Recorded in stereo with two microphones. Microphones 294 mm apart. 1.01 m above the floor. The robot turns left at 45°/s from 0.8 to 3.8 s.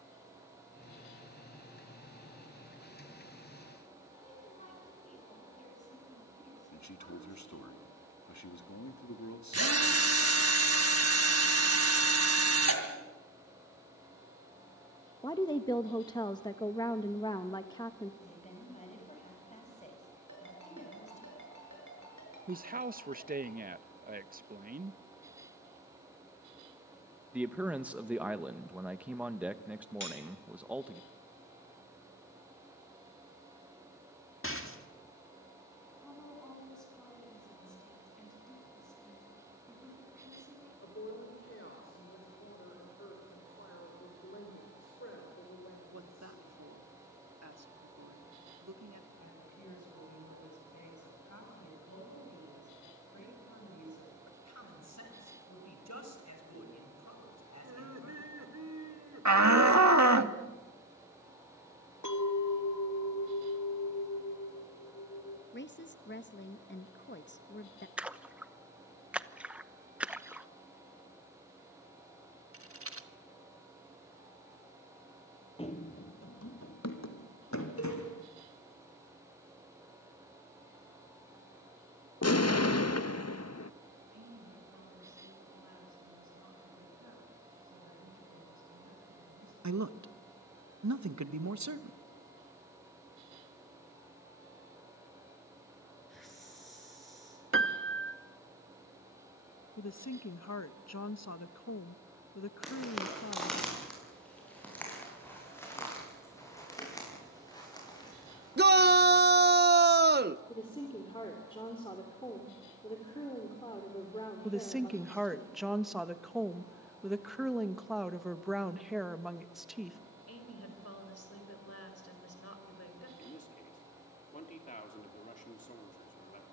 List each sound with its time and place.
4.2 s a woman speaking: 25° left (ahead or behind), 10 m
6.7 s a man speaking: 70° left (ahead or behind), 1.9 m
9.5 s a drill: 55° right (ahead or behind), 3 m
15.2 s a woman speaking: 15° left (ahead or behind), 1.0 m
18.2 s a woman speaking: 25° left (ahead or behind), 6.5 m
20.3 s a ringtone: 80° right, 7.5 m
22.5 s a man speaking: 30° right (ahead or behind), 0.6 m
27.3 s a man speaking: 5° right (ahead or behind), 0.7 m
30.0 s cutlery clinking: 85° left, 3.5 m
34.4 s a rattle: 45° left (ahead or behind), 1.8 m
36.0 s a woman speaking: centre (ahead or behind), 8.5 m
40.8 s a woman speaking: 45° left (ahead or behind), 4.5 m
45.9 s a woman speaking: 60° right (ahead or behind), 1.9 m
49.2 s a woman speaking: 75° left (ahead or behind), 7 m
54.3 s a man speaking: 65° left (ahead or behind), 5 m
57.6 s laughter: 65° right (ahead or behind), 3 m
59.2 s a shout: 65° right (ahead or behind), 1.7 m
62.0 s a clink: 75° left (ahead or behind), 1.7 m
65.5 s a woman speaking: 40° left (ahead or behind), 0.9 m
68.0 s a splash: 5° right (ahead or behind), 0.9 m
72.5 s a rattle: 50° right (ahead or behind), 1.6 m
75.6 s running footsteps: 20° left (ahead or behind), 1.1 m; by 78.2 s 75° left (ahead or behind), 3.5 m
77.8 s a cowbell: 55° left (ahead or behind), 4 m
82.2 s an explosion: 55° left (ahead or behind), 0.7 m
84.1 s a woman speaking: 70° right (ahead or behind), 7 m
89.6 s a man speaking: 70° right (ahead or behind), 1.1 m
96.1 s a hiss: centre (ahead or behind), 7 m
97.5 s a piano: 45° right (ahead or behind), 1.2 m
99.8 s a woman speaking: 60° left (ahead or behind), 0.7 m
102.6 s footsteps: centre (ahead or behind), 9.5 m; by 109.1 s 15° left (ahead or behind), 12 m
108.6 s a shout: 35° right (ahead or behind), 0.6 m
110.5 s a woman speaking: 15° left (ahead or behind), 2.5 m
114.4 s a woman speaking: centre (ahead or behind), 1.4 m
120.3 s a woman speaking: 55° left (ahead or behind), 4.5 m
123.2 s a man speaking: 25° left (ahead or behind), 2.5 m